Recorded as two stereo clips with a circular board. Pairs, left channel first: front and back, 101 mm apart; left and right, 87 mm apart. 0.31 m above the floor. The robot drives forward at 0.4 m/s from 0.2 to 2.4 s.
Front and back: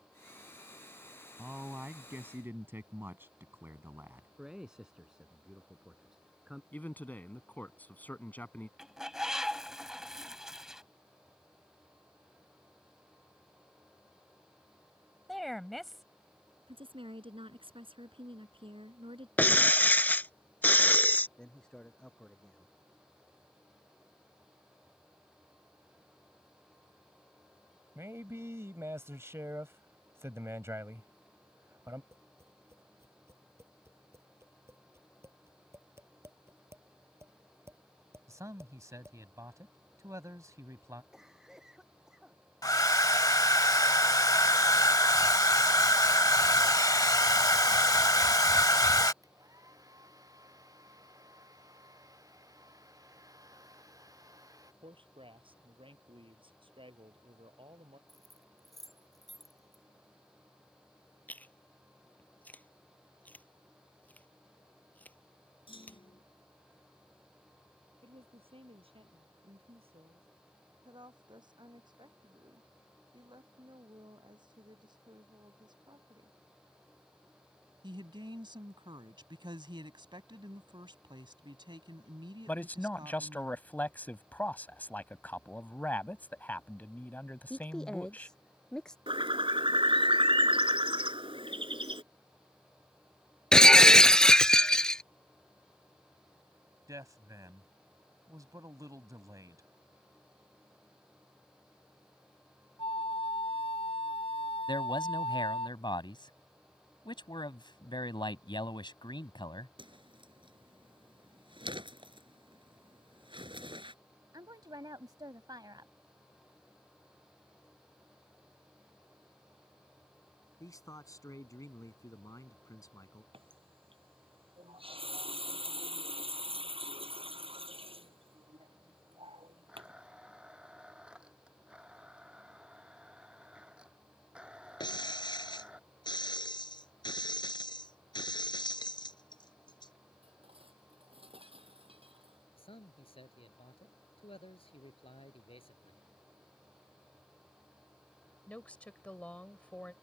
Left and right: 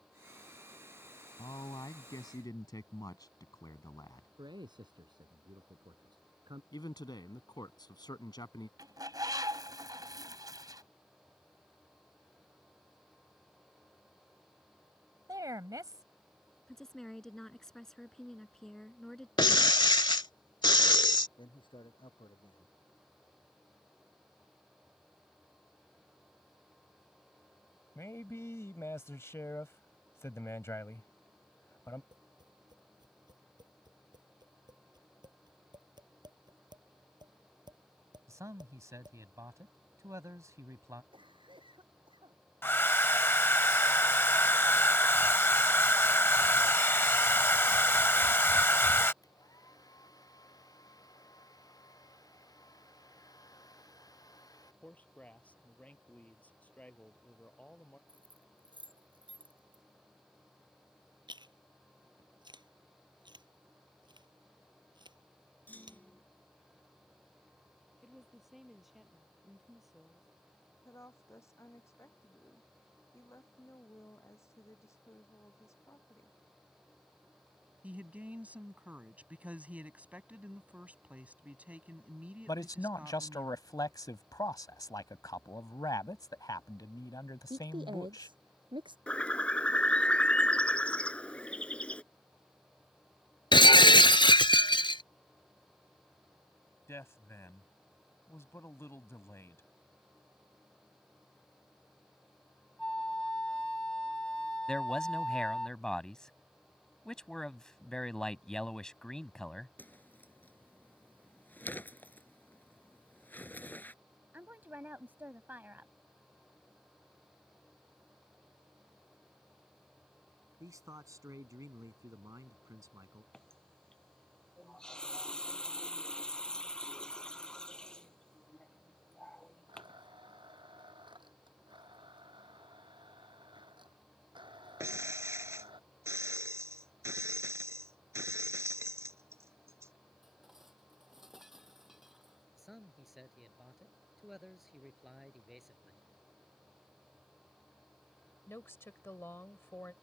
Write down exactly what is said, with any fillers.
Oh, I guess he didn't take much, declared the lad. Pray, sister, said the beautiful portrait. Come. Even today, in the courts of certain Japanese... There, miss. Princess Mary did not express her opinion of Pierre, nor did... Then he started upward again. Maybe, Master Sheriff, said the man dryly. But I'm... To some, he said he had bought it. To others, he replied... Coarse grass and rank weeds straggled over all the mar- It was the same enchantment in two souls. Cut off thus unexpectedly, he left no will as to the disposal of his property. He had gained some courage because he had expected in the first place to be taken immediately. But it's not just a reflexive process like a couple of rabbits that happen to meet under the Eat same the bush. Eggs. Mix. Death, then, was but a little delayed. There was no hair on their bodies, which were of very light yellowish-green color. I'm going to run out and stir the fire up. These thoughts strayed dreamily through the mind of Prince Michael. Some, he said he had bought it. To others, he replied evasively. Noakes took the long, foreign...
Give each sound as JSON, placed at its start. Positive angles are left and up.
{"t": 1.4, "sound": "a man speaking", "azimuth_deg": 105}
{"t": 4.4, "sound": "a man speaking", "azimuth_deg": -95}
{"t": 6.7, "sound": "a man speaking", "azimuth_deg": 70}
{"t": 8.8, "sound": "a bird", "azimuth_deg": -95}
{"t": 15.3, "sound": "a woman speaking", "azimuth_deg": -90}
{"t": 16.7, "sound": "a woman speaking", "azimuth_deg": 170}
{"t": 19.4, "sound": "breaking glass", "azimuth_deg": 70}
{"t": 21.4, "sound": "a man speaking", "azimuth_deg": 80}
{"t": 27.9, "sound": "a man speaking", "azimuth_deg": 130}
{"t": 32.1, "sound": "tapping", "azimuth_deg": -120}
{"t": 38.3, "sound": "a man speaking", "azimuth_deg": -130}
{"t": 41.1, "sound": "a cough", "azimuth_deg": -95}
{"t": 42.6, "sound": "a hair dryer", "azimuth_deg": 35}
{"t": 49.2, "sound": "a hair dryer", "azimuth_deg": 130}
{"t": 54.8, "sound": "a man speaking", "azimuth_deg": 160}
{"t": 58.1, "sound": "keys jangling", "azimuth_deg": -85}
{"t": 61.3, "sound": "chewing", "azimuth_deg": -70}
{"t": 65.7, "sound": "a clunk", "azimuth_deg": 20}
{"t": 68.0, "sound": "a woman speaking", "azimuth_deg": 180}
{"t": 70.8, "sound": "a woman speaking", "azimuth_deg": 140}
{"t": 77.8, "sound": "a woman speaking", "azimuth_deg": -160}
{"t": 82.5, "sound": "a man speaking", "azimuth_deg": 70}
{"t": 87.5, "sound": "a woman speaking", "azimuth_deg": -80}
{"t": 89.1, "sound": "a bird", "azimuth_deg": 165}
{"t": 93.5, "sound": "breaking glass", "azimuth_deg": 85}
{"t": 96.9, "sound": "a woman speaking", "azimuth_deg": 135}
{"t": 102.8, "sound": "a flute", "azimuth_deg": 10}
{"t": 104.7, "sound": "a man speaking", "azimuth_deg": 10}
{"t": 109.8, "sound": "a whoosh", "azimuth_deg": 155}
{"t": 114.3, "sound": "a woman speaking", "azimuth_deg": -150}
{"t": 120.6, "sound": "a man speaking", "azimuth_deg": -50}
{"t": 123.3, "sound": "a running tap", "azimuth_deg": 170}
{"t": 129.7, "sound": "a blender", "azimuth_deg": -100}
{"t": 134.8, "sound": "breaking glass", "azimuth_deg": -35}
{"t": 140.2, "sound": "dishes clattering", "azimuth_deg": -175}
{"t": 142.6, "sound": "a man speaking", "azimuth_deg": -5}
{"t": 148.5, "sound": "a woman speaking", "azimuth_deg": 65}